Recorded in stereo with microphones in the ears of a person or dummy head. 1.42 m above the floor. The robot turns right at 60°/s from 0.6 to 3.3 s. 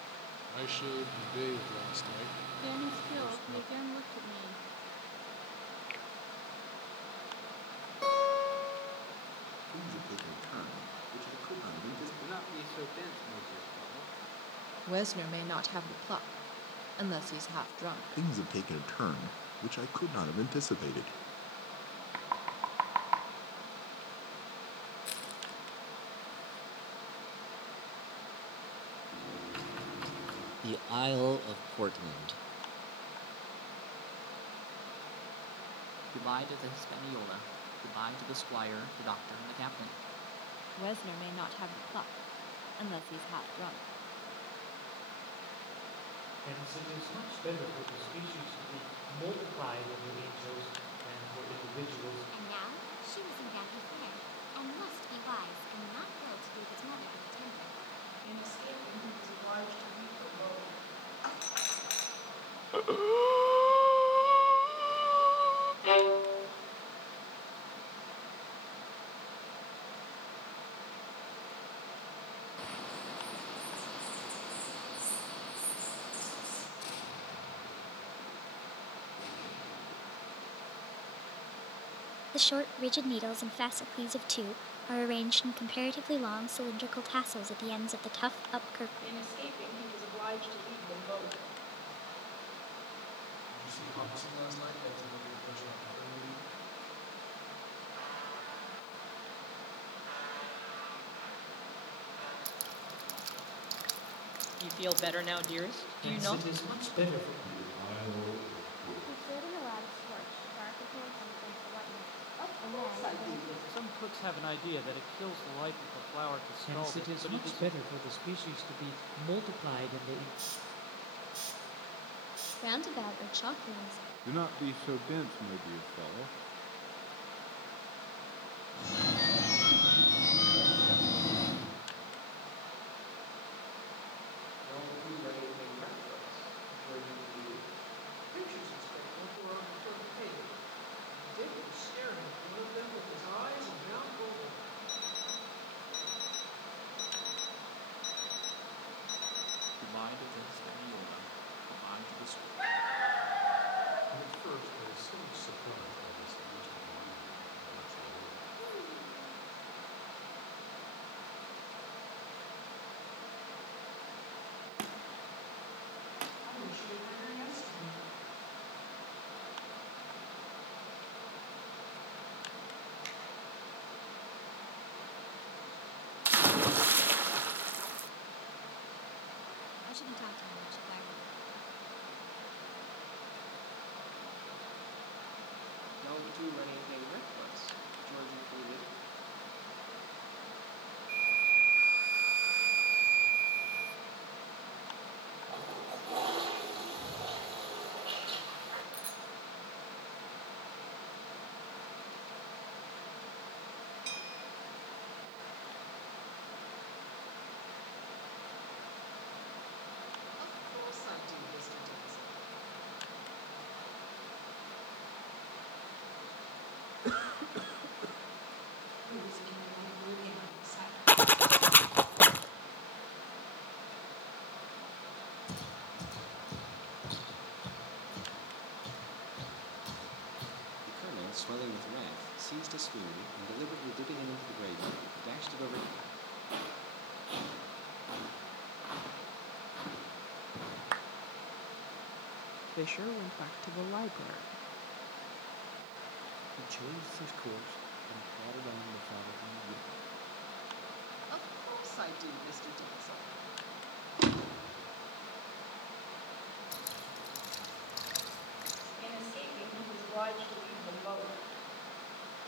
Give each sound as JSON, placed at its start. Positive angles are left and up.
{"t": 0.5, "sound": "a man speaking", "azimuth_deg": -50, "distance_m": 0.7}
{"t": 2.6, "sound": "a woman speaking", "azimuth_deg": -165, "distance_m": 1.0}
{"t": 5.9, "sound": "a finger snap", "side_deg": 10, "distance_m": 0.9}
{"t": 8.0, "sound": "a guitar", "side_deg": 0, "distance_m": 5.0}
{"t": 9.7, "sound": "a man speaking", "side_deg": -65, "distance_m": 3.0}
{"t": 12.2, "sound": "a man speaking", "side_deg": 5, "distance_m": 3.0}
{"t": 14.9, "sound": "a woman speaking", "side_deg": -20, "distance_m": 1.4}
{"t": 18.2, "sound": "a man speaking", "side_deg": 75, "distance_m": 0.9}
{"t": 22.1, "sound": "knocking", "side_deg": -20, "distance_m": 1.2}
{"t": 25.1, "sound": "crushing", "side_deg": 60, "distance_m": 2.5}
{"t": 29.1, "sound": "typing on a keyboard", "side_deg": 0, "distance_m": 5.5}
{"t": 30.6, "sound": "a man speaking", "side_deg": -25, "distance_m": 0.6}
{"t": 36.1, "sound": "a man speaking", "side_deg": -70, "distance_m": 0.9}
{"t": 40.8, "sound": "a woman speaking", "side_deg": 30, "distance_m": 0.6}
{"t": 46.5, "sound": "a man speaking", "side_deg": -5, "distance_m": 6.0}
{"t": 52.3, "sound": "a woman speaking", "side_deg": 80, "distance_m": 1.9}
{"t": 58.2, "sound": "a woman speaking", "side_deg": -85, "distance_m": 7.0}
{"t": 61.2, "sound": "a doorbell", "side_deg": 70, "distance_m": 4.0}
{"t": 62.7, "sound": "breathing", "side_deg": 5, "distance_m": 0.5}
{"t": 65.8, "sound": "a violin", "side_deg": 35, "distance_m": 0.9}
{"t": 72.6, "sound": "a bird", "side_deg": 10, "distance_m": 0.7}
{"t": 76.8, "sound": "an explosion", "side_deg": 50, "distance_m": 1.4}
{"t": 82.3, "sound": "a woman speaking", "side_deg": -5, "distance_m": 0.6}
{"t": 89.0, "sound": "a woman speaking", "side_deg": -10, "distance_m": 5.5}
{"t": 93.5, "sound": "a man speaking", "side_deg": 80, "distance_m": 7.5}
{"t": 98.0, "sound": "a buzzer", "side_deg": -45, "distance_m": 6.0}
{"t": 102.5, "sound": "dripping", "side_deg": -70, "distance_m": 0.8}
{"t": 104.6, "sound": "a woman speaking", "side_deg": -5, "distance_m": 1.9}
{"t": 106.0, "sound": "a man speaking", "side_deg": 80, "distance_m": 4.0}
{"t": 107.4, "sound": "a man speaking", "side_deg": -35, "distance_m": 9.5}
{"t": 109.0, "sound": "a woman speaking", "side_deg": 15, "distance_m": 1.6}
{"t": 112.4, "sound": "a woman speaking", "side_deg": 25, "distance_m": 4.0}
{"t": 113.7, "sound": "a man speaking", "side_deg": 30, "distance_m": 1.2}
{"t": 116.7, "sound": "a man speaking", "side_deg": -60, "distance_m": 1.4}
{"t": 120.4, "sound": "a hiss", "side_deg": -30, "distance_m": 6.5}
{"t": 122.6, "sound": "a woman speaking", "side_deg": 15, "distance_m": 2.0}
{"t": 124.2, "sound": "a man speaking", "side_deg": -30, "distance_m": 0.5}
{"t": 128.8, "sound": "a phone ringing", "side_deg": 15, "distance_m": 1.8}
{"t": 134.6, "sound": "a woman speaking", "side_deg": 10, "distance_m": 7.5}
{"t": 138.2, "sound": "a woman speaking", "side_deg": -45, "distance_m": 5.0}
{"t": 144.9, "sound": "an alarm clock", "side_deg": 70, "distance_m": 2.0}
{"t": 149.8, "sound": "a man speaking", "side_deg": -75, "distance_m": 2.5}
{"t": 152.6, "sound": "a dog barking", "side_deg": 0, "distance_m": 7.5}
{"t": 154.1, "sound": "a man speaking", "side_deg": 80, "distance_m": 5.0}
{"t": 158.6, "sound": "a child speaking", "side_deg": 65, "distance_m": 2.5}
{"t": 164.8, "sound": "a thud", "side_deg": -35, "distance_m": 1.9}
{"t": 166.5, "sound": "a woman speaking", "side_deg": 20, "distance_m": 7.5}
{"t": 173.1, "sound": "a finger snap", "side_deg": -85, "distance_m": 4.5}
{"t": 176.2, "sound": "a splash", "side_deg": -15, "distance_m": 0.9}
{"t": 179.8, "sound": "a woman speaking", "side_deg": 55, "distance_m": 1.8}
{"t": 186.0, "sound": "a woman speaking", "side_deg": -80, "distance_m": 2.5}
{"t": 191.1, "sound": "a flute", "side_deg": -50, "distance_m": 0.8}
{"t": 195.5, "sound": "a toilet flushing", "side_deg": -20, "distance_m": 2.5}
{"t": 198.9, "sound": "a bicycle bell", "side_deg": -15, "distance_m": 7.0}
{"t": 204.1, "sound": "a bell", "side_deg": -60, "distance_m": 2.0}
{"t": 210.4, "sound": "a woman speaking", "side_deg": -80, "distance_m": 4.5}
{"t": 217.0, "sound": "a cough", "side_deg": -55, "distance_m": 0.8}
{"t": 219.1, "sound": "a woman speaking", "side_deg": -90, "distance_m": 6.0}
{"t": 221.1, "sound": "a zipper", "side_deg": 5, "distance_m": 0.6}
{"t": 225.5, "sound": "footsteps", "side_deg": 25, "distance_m": 4.5}
{"t": 230.9, "sound": "a man speaking", "side_deg": -65, "distance_m": 2.0}
{"t": 234.8, "sound": "footsteps", "side_deg": -60, "distance_m": 3.0}
{"t": 240.9, "sound": "a clap", "side_deg": -45, "distance_m": 0.7}
{"t": 242.8, "sound": "a woman speaking", "side_deg": 55, "distance_m": 0.5}
{"t": 246.6, "sound": "a man speaking", "side_deg": -45, "distance_m": 1.0}
{"t": 251.3, "sound": "a woman speaking", "side_deg": -80, "distance_m": 2.5}
{"t": 254.2, "sound": "a door slam", "side_deg": -75, "distance_m": 2.0}
{"t": 256.7, "sound": "dripping", "side_deg": 75, "distance_m": 8.5}
{"t": 259.0, "sound": "a woman speaking", "side_deg": 5, "distance_m": 8.0}